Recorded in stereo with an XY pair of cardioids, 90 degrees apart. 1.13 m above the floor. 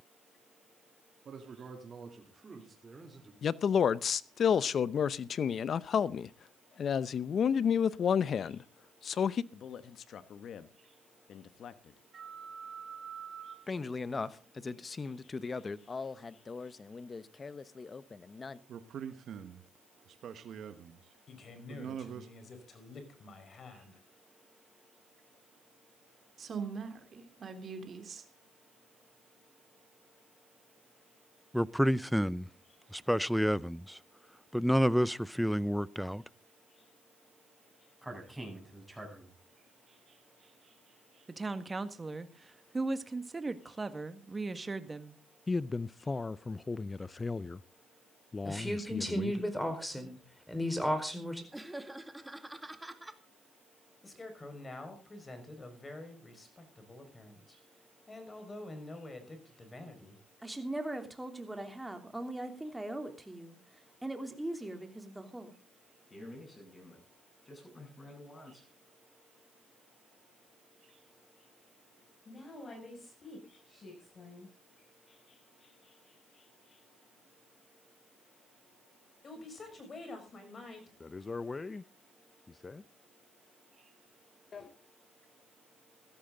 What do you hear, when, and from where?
1.2 s a man speaking: 55° right, 2.5 m; by 3.3 s 20° right, 4 m
3.4 s a man speaking: 60° left, 0.7 m
9.5 s a man speaking: 65° left, 1.2 m
12.1 s a flute: 55° right, 3 m
13.7 s a man speaking: 35° left, 1.1 m
15.9 s a man speaking: 35° left, 1.0 m
18.7 s a man speaking: 65° right, 1.4 m
21.3 s a man speaking: 55° left, 5 m
26.4 s a woman speaking: 50° right, 3 m
31.5 s a man speaking: 5° left, 0.5 m
38.0 s a man speaking: 5° right, 8 m
41.3 s a woman speaking: 25° right, 1.7 m
45.5 s a man speaking: 25° left, 0.5 m
48.5 s a woman speaking: 10° left, 4.5 m
51.5 s laughter: 5° right, 2.5 m
54.0 s a man speaking: 30° left, 5.5 m
60.4 s a woman speaking: 10° right, 3 m
66.1 s a man speaking: 30° left, 9.5 m
72.2 s a woman speaking: 40° left, 6 m
79.2 s a woman speaking: 45° left, 7 m
81.0 s a man speaking: 30° left, 0.6 m
84.5 s a drawer: 50° left, 2.5 m